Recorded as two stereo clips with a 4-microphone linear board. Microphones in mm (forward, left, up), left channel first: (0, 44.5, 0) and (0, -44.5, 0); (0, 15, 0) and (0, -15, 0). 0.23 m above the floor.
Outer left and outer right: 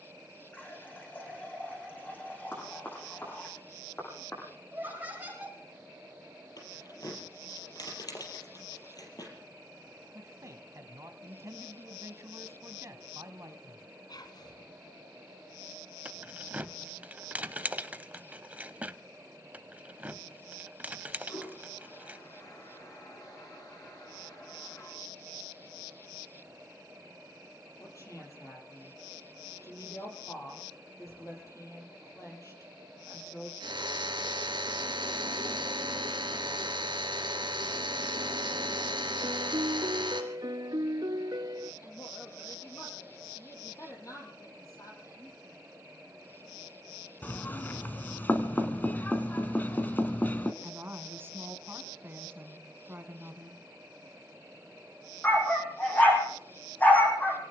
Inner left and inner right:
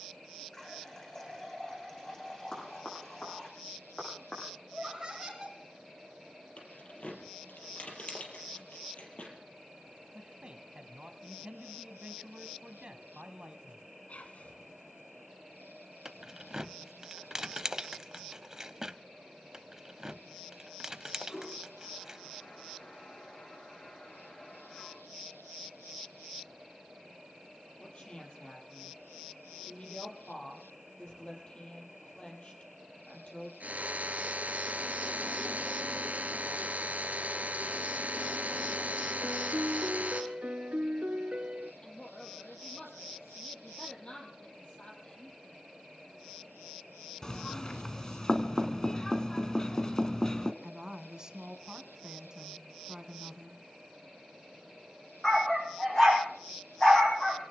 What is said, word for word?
But fate had not intended the adventurers for death by lightning. What chance have we? See Miguel paw, his left hand clenched until it's... And moreover, if you must succeed, you better not stop anything. And I, the small park phantom, cried another.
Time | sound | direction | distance
0.5 | a running tap | 20° left (ahead or behind) | 9 m
2.5 | knocking | 35° left (ahead or behind) | 8 m
4.7 | laughter | 15° right (ahead or behind) | 4 m
6.6 | keys jangling | 50° left (ahead or behind) | 4.5 m
10.2 | a man speaking | 40° right (ahead or behind) | 1.4 m
14.1 | whispering | 55° left (ahead or behind) | 1.8 m
16.1 | keys jangling | 20° right (ahead or behind) | 0.7 m
19.5 | keys jangling | 20° right (ahead or behind) | 0.6 m
21.3 | a toilet flushing | 40° left (ahead or behind) | 8 m
27.8 | a woman speaking | 35° left (ahead or behind) | 7 m
33.6 | a drill | 65° right (ahead or behind) | 2.5 m
39.2 | a piano | 60° right (ahead or behind) | 0.7 m
41.8 | a woman speaking | 40° left (ahead or behind) | 6.5 m
47.2 | knocking | 20° left (ahead or behind) | 1.6 m
50.6 | a woman speaking | 25° right (ahead or behind) | 2.5 m
55.2 | a dog barking | 20° left (ahead or behind) | 4.5 m